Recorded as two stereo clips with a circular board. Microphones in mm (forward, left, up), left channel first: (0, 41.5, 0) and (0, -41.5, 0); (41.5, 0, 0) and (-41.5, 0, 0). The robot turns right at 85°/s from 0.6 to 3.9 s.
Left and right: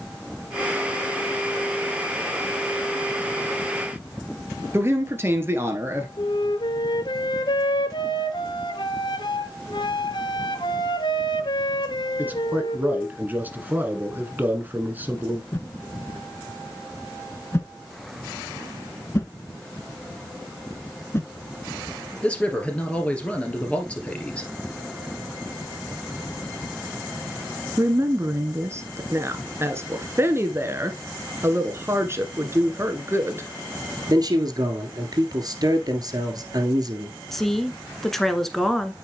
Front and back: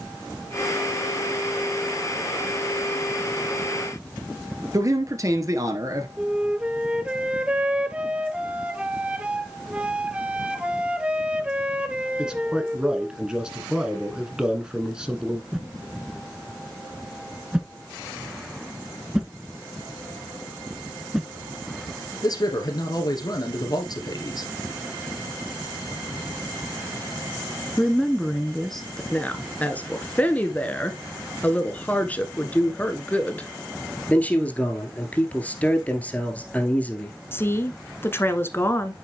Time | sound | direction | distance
4.7 | a man speaking | 140° right | 2.0 m
6.2 | a flute | 105° left | 0.7 m
12.2 | a man speaking | 110° right | 1.7 m
15.5 | a whoosh | 105° left | 1.0 m
22.2 | a man speaking | 20° left | 2 m
27.8 | a woman speaking | 85° right | 1.2 m
29.1 | a woman speaking | 60° right | 1.3 m
34.1 | a man speaking | 70° right | 1.8 m
37.3 | a woman speaking | 5° left | 1.2 m